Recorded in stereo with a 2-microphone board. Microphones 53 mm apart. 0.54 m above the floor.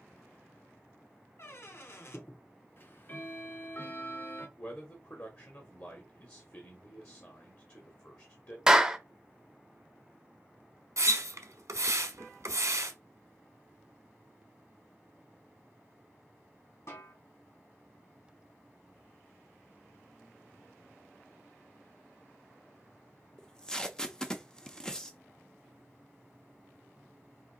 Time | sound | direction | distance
1.4 | a squeak | 50° left (ahead or behind) | 0.7 m
2.8 | ticking | 40° left (ahead or behind) | 0.7 m
4.6 | a man speaking | 50° left (ahead or behind) | 1.1 m
8.7 | a clap | 10° right (ahead or behind) | 0.6 m
11.0 | a splash | 65° right (ahead or behind) | 0.9 m
16.9 | a snare drum | 70° left (ahead or behind) | 2 m
23.4 | tape being pulled | 10° left (ahead or behind) | 0.6 m